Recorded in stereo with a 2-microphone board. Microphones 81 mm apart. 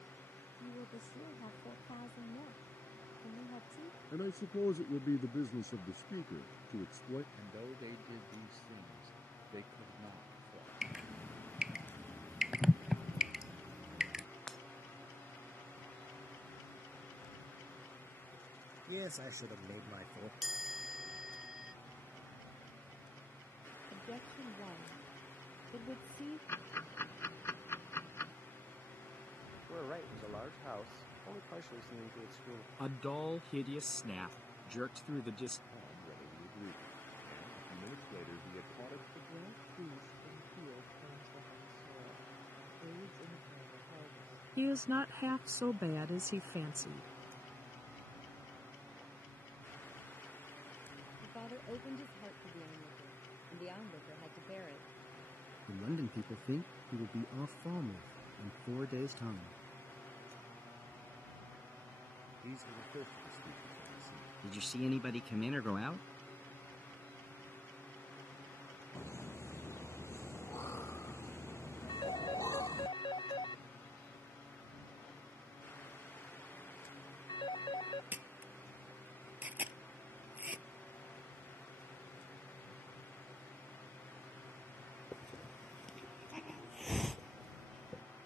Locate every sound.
0.6 s a woman speaking: 80° left
4.1 s a man speaking: 40° left (ahead or behind)
7.3 s a man speaking: 45° right (ahead or behind)
10.8 s dripping: 10° right (ahead or behind)
14.5 s breaking glass: 5° left (ahead or behind)
18.9 s a man speaking: 40° right (ahead or behind)
20.4 s a chime: 5° right (ahead or behind)
23.9 s a woman speaking: 20° left (ahead or behind)
26.5 s ticking: 30° left (ahead or behind)
29.7 s a man speaking: centre (ahead or behind)
32.8 s a man speaking: 5° left (ahead or behind)
35.7 s a man speaking: 30° left (ahead or behind)
39.1 s a woman speaking: 45° right (ahead or behind)
44.6 s a woman speaking: 30° right (ahead or behind)
51.2 s a woman speaking: 10° left (ahead or behind)
55.7 s a man speaking: 25° right (ahead or behind)
62.4 s a man speaking: 35° right (ahead or behind)
64.4 s a man speaking: centre (ahead or behind)
69.0 s laughter: 35° left (ahead or behind)
71.9 s a phone ringing: 70° left (ahead or behind)
78.1 s a camera shutter: 20° right (ahead or behind)
85.1 s a hiss: 5° left (ahead or behind)